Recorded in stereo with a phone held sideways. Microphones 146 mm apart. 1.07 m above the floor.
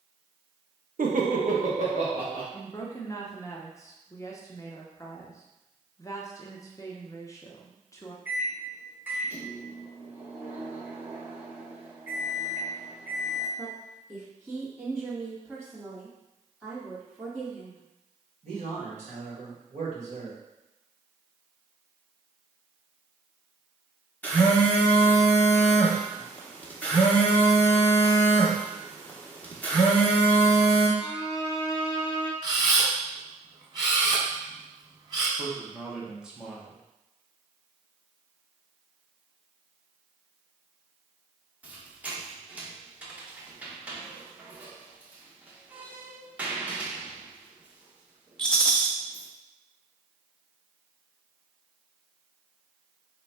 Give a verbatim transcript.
In broken mathematics, we estimate our prize, vast in its fading ratio, to our But if he injure me personally, I would forgive him. These honors, however, were deserved. Percy nodded and smiled.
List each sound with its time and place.
1.0 s laughter: 85° right, 0.6 m; by 2.4 s 40° right (ahead or behind), 1.3 m
2.5 s a woman speaking: 25° left (ahead or behind), 0.6 m
8.2 s a microwave: 10° right (ahead or behind), 0.8 m
13.6 s a woman speaking: 15° right (ahead or behind), 2.0 m
18.4 s a man speaking: 55° right (ahead or behind), 1.5 m
24.2 s a phone buzzing: 10° left (ahead or behind), 0.8 m
31.0 s a violin: 25° left (ahead or behind), 0.8 m
32.4 s a camera shutter: 30° right (ahead or behind), 1.1 m
35.4 s a man speaking: 5° right (ahead or behind), 0.8 m
41.6 s a squeak: 10° right (ahead or behind), 0.7 m
48.4 s a rattle: 5° left (ahead or behind), 0.5 m